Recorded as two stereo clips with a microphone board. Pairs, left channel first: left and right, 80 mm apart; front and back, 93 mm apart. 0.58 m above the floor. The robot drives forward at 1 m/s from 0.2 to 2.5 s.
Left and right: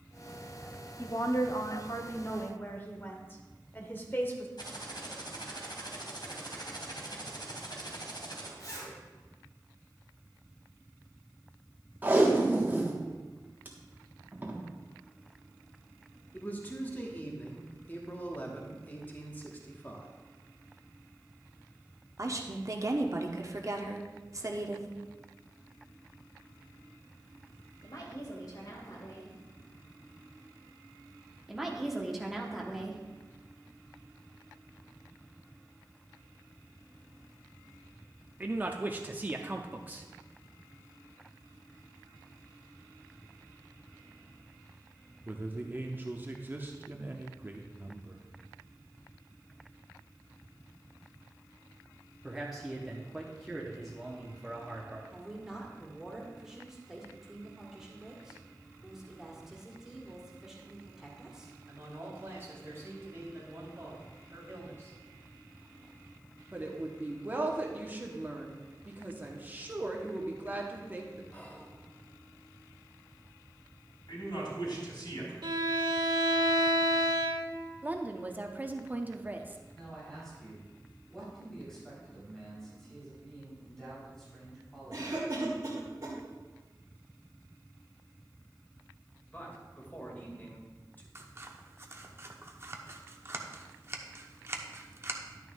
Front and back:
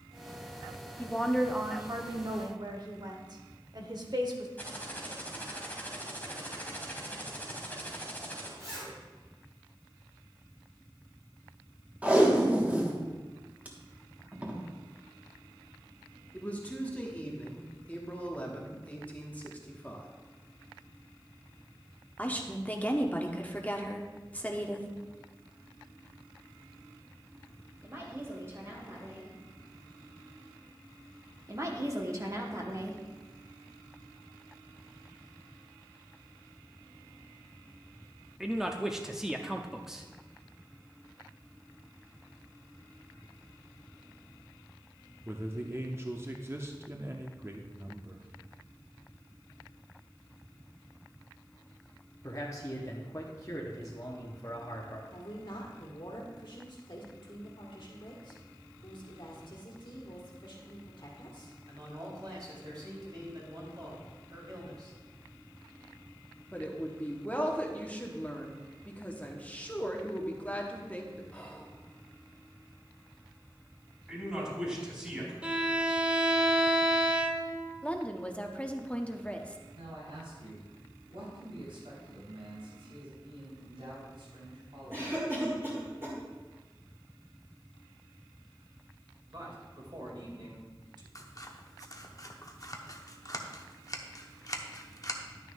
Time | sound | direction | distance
1.0 | a woman speaking | 60° left | 0.9 m
4.6 | typing on a keyboard | 70° left | 1.8 m
8.6 | a zipper | 130° left | 4.5 m
12.0 | tape being pulled | 125° right | 1.4 m
16.3 | a man speaking | 55° left | 1.4 m
22.2 | a woman speaking | 65° right | 1.0 m
27.8 | a woman speaking | 120° left | 2.5 m
31.5 | a woman speaking | 175° right | 1.3 m
38.4 | a man speaking | 105° right | 0.6 m
45.2 | a man speaking | 135° right | 0.8 m
52.2 | a man speaking | 5° right | 1.2 m
55.1 | a woman speaking | 10° right | 1.9 m
61.7 | a man speaking | 145° right | 4 m
66.5 | a woman speaking | 55° right | 1.2 m
71.3 | whispering | 55° left | 1.3 m
74.1 | a man speaking | 100° left | 5 m
75.4 | a violin | 105° right | 0.9 m
77.8 | a woman speaking | 60° right | 0.7 m
79.7 | a man speaking | 175° left | 4.5 m
84.9 | a cough | 125° right | 2.5 m
89.3 | a man speaking | 155° left | 2.5 m
91.2 | scissors | 40° right | 0.8 m